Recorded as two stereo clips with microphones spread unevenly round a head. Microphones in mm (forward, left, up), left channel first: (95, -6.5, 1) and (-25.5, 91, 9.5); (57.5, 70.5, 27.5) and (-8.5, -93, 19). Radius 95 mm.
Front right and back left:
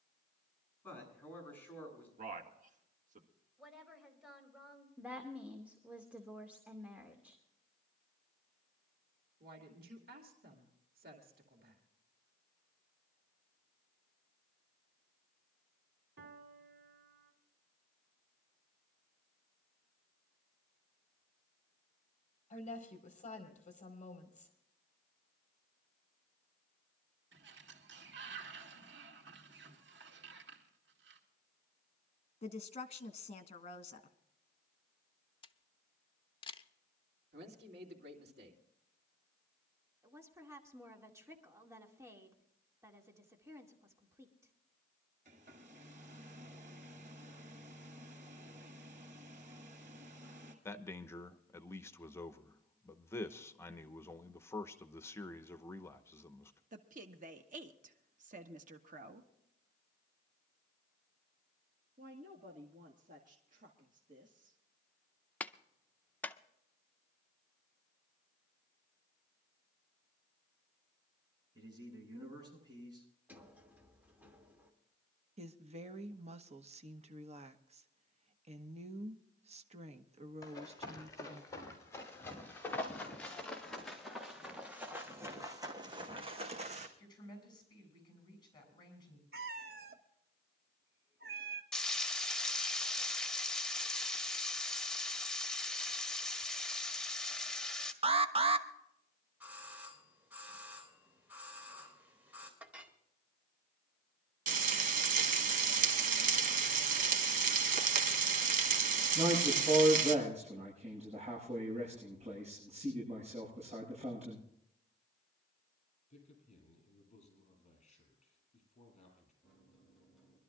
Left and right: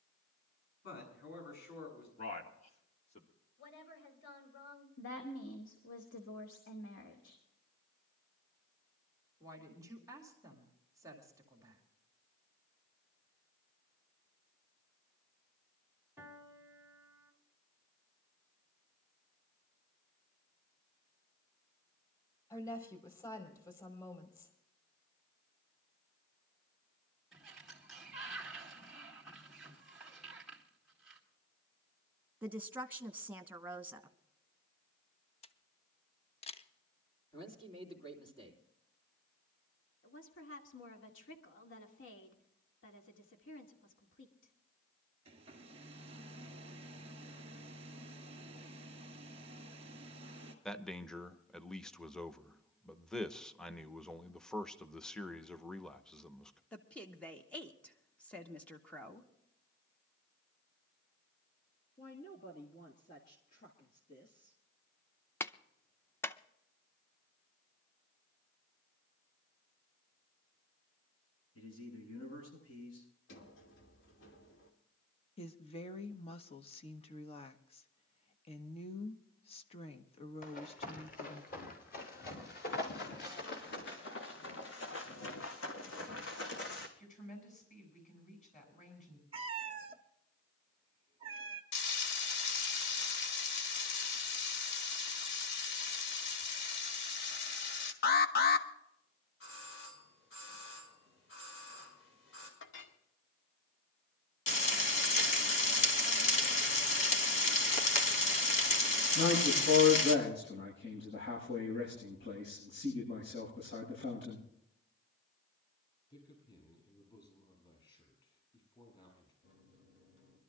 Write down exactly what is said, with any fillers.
Whatever has gone wrong. That means was divorce and marriage. Her nephew was silent for some moments. The destruction of Santa Rosa. Kerensky made the great mistake. It was perhaps more of a trickle than a fade, but as a disappearance it was complete. That danger, at least, was over. But this, I knew, was only the first of the series of relapses that must... The pig they ate, said Mister Crow. Why, nobody wants such truck as this. It is either universal peace. His very muscles seemed to relax, and new strength arose to meet the impact. At tremendous speed, we can reach that range in... Night was far advanced when I came to the halfway resting place and seated myself beside the fountain. Pick a pin in the bosom of thy shirt. Before thou enter.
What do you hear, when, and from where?
0.8 s a man speaking: 40° left, 8 m
2.2 s a man speaking: 115° left, 1.6 m
3.6 s a woman speaking: 55° left, 4.5 m
5.0 s a woman speaking: 60° left, 2 m
9.4 s a woman speaking: 175° left, 2 m
16.2 s a piano: 170° left, 2.5 m
22.5 s a woman speaking: straight ahead, 4.5 m
27.3 s a sliding door: 160° left, 2 m
32.4 s a woman speaking: 40° right, 1.1 m
35.4 s a camera shutter: 15° left, 0.9 m
37.3 s a man speaking: 140° left, 3 m
40.0 s a woman speaking: 70° left, 2.5 m
45.2 s a hair dryer: 170° right, 2 m
50.6 s a man speaking: 20° right, 0.9 m
56.7 s a woman speaking: 150° left, 1.1 m
62.0 s a woman speaking: 110° left, 1.8 m
65.4 s a clap: 10° left, 0.6 m
71.5 s a man speaking: 75° left, 10 m
73.3 s a sliding door: 60° left, 2.5 m
75.4 s a woman speaking: 115° left, 1.0 m
80.4 s running footsteps: 25° left, 6.5 m; by 86.9 s 105° left, 2.5 m
87.0 s a woman speaking: 20° left, 7.5 m
89.3 s a cat meowing: 175° right, 0.9 m
91.7 s frying: 50° left, 1.8 m
98.0 s an alarm: 95° left, 1.0 m
99.4 s a doorbell: 60° left, 5 m
102.6 s a clink: 60° left, 1.9 m
104.5 s frying: 120° left, 2 m
109.2 s a man speaking: 95° left, 7.5 m
116.1 s a man speaking: 5° left, 9 m
119.4 s a microwave: 50° left, 5.5 m